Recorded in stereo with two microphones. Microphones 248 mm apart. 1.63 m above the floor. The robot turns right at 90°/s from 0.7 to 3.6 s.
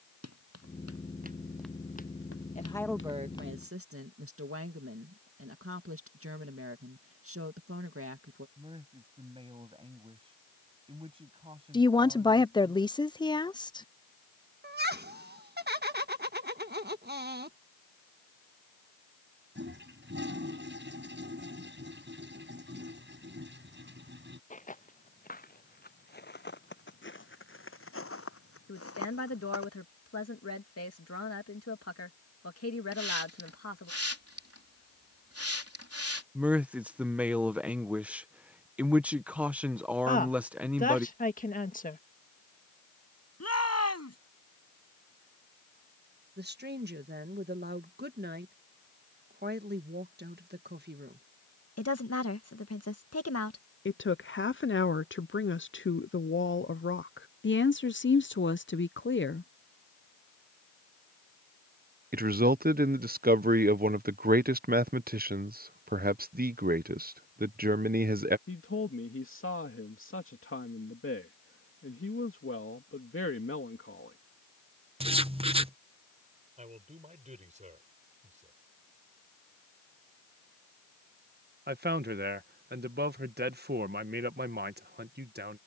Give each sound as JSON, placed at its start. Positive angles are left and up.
{"t": 0.2, "sound": "running footsteps", "side_deg": -85}
{"t": 2.5, "sound": "a woman speaking", "azimuth_deg": 150}
{"t": 8.6, "sound": "a man speaking", "side_deg": -20}
{"t": 11.7, "sound": "a woman speaking", "side_deg": 20}
{"t": 14.6, "sound": "laughter", "side_deg": -40}
{"t": 19.6, "sound": "a toilet flushing", "side_deg": -45}
{"t": 24.5, "sound": "footsteps", "side_deg": 30}
{"t": 28.7, "sound": "a woman speaking", "side_deg": 75}
{"t": 32.9, "sound": "a hiss", "side_deg": -70}
{"t": 36.4, "sound": "a man speaking", "side_deg": -5}
{"t": 40.1, "sound": "a woman speaking", "side_deg": 35}
{"t": 43.4, "sound": "a shout", "side_deg": 80}
{"t": 46.4, "sound": "a woman speaking", "side_deg": -40}
{"t": 51.8, "sound": "a woman speaking", "side_deg": 75}
{"t": 53.9, "sound": "a woman speaking", "side_deg": 50}
{"t": 57.4, "sound": "a woman speaking", "side_deg": 50}
{"t": 62.1, "sound": "a man speaking", "side_deg": -40}
{"t": 68.5, "sound": "a man speaking", "side_deg": 55}
{"t": 75.0, "sound": "writing", "side_deg": -25}
{"t": 76.6, "sound": "a man speaking", "side_deg": -30}
{"t": 81.7, "sound": "a man speaking", "side_deg": -40}